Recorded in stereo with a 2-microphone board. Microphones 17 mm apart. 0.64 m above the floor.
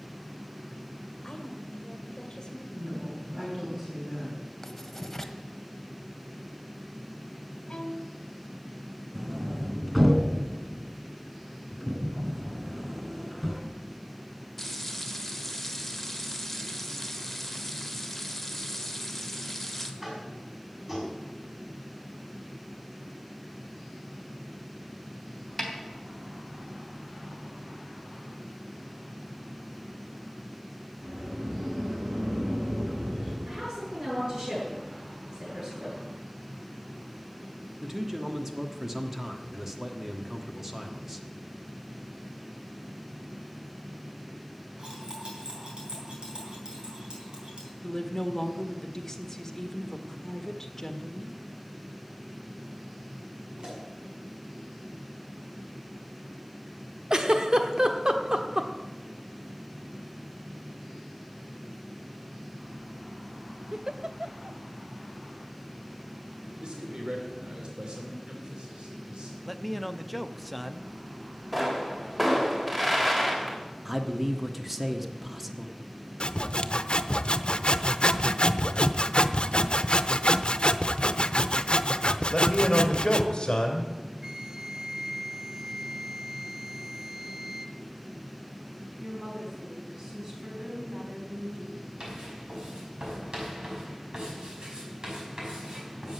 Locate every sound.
1.2 s a woman speaking: 45° left (ahead or behind), 2 m
2.7 s a woman speaking: 30° right (ahead or behind), 6 m
4.6 s writing: 20° left (ahead or behind), 1.2 m
7.7 s a violin: 60° left (ahead or behind), 2.0 m
9.2 s a sliding door: 5° right (ahead or behind), 4 m
14.6 s frying: 10° left (ahead or behind), 1.4 m
20.0 s tapping: 20° right (ahead or behind), 5 m
25.6 s a snare drum: 5° left (ahead or behind), 3 m
31.0 s a sliding door: 35° right (ahead or behind), 6.5 m
33.5 s a woman speaking: 65° right (ahead or behind), 8 m
37.8 s a man speaking: 15° right (ahead or behind), 1.5 m
44.8 s cutlery clinking: 60° right (ahead or behind), 4 m
47.8 s a woman speaking: 25° left (ahead or behind), 1.6 m
53.6 s a pop: 60° right (ahead or behind), 6 m
57.1 s a giggle: 55° right (ahead or behind), 1.1 m
63.7 s a giggle: 45° right (ahead or behind), 0.5 m
66.6 s a man speaking: 65° right (ahead or behind), 2 m
69.5 s a man speaking: 5° right (ahead or behind), 0.6 m
71.5 s a pop: 15° right (ahead or behind), 3.5 m
73.8 s a man speaking: 15° right (ahead or behind), 1.3 m
76.2 s sawing: 85° left, 0.6 m
82.3 s a man speaking: 45° left (ahead or behind), 2 m
84.2 s a flute: 25° right (ahead or behind), 0.6 m
89.0 s a woman speaking: 45° right (ahead or behind), 5 m
92.0 s writing: 65° right (ahead or behind), 4.5 m